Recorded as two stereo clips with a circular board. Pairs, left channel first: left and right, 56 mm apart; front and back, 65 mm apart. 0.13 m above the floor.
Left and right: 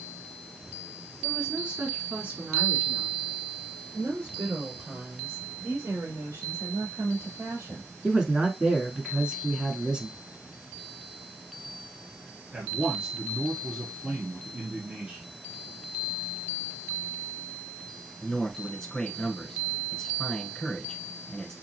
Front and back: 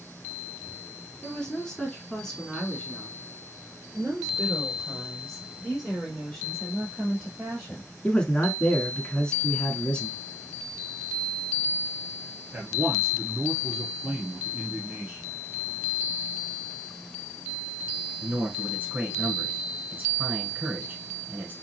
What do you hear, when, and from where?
1.2 s a woman speaking: 30° right, 1.6 m; by 7.9 s 90° right, 4.5 m
8.0 s a man speaking: 45° right, 1.1 m
12.5 s a man speaking: 130° right, 1.2 m
18.2 s a man speaking: 155° left, 1.3 m